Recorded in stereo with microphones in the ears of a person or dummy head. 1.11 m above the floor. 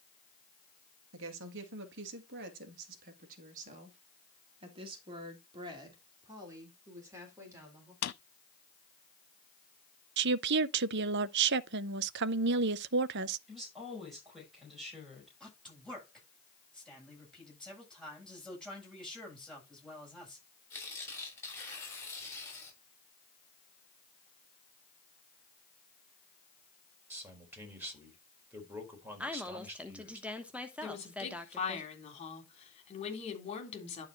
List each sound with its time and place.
1.1 s a woman speaking: 70° right (ahead or behind), 2 m; by 7.9 s 10° right (ahead or behind), 4.5 m
8.0 s a drawer: 55° left (ahead or behind), 0.6 m
10.2 s a woman speaking: 50° right (ahead or behind), 0.6 m
13.5 s a woman speaking: centre (ahead or behind), 5 m
15.4 s a man speaking: 5° left (ahead or behind), 8 m
20.7 s tearing paper: 15° left (ahead or behind), 6.5 m
27.1 s a man speaking: 10° right (ahead or behind), 4.5 m
29.2 s a woman speaking: 5° right (ahead or behind), 1.2 m
30.8 s a woman speaking: 40° left (ahead or behind), 3.5 m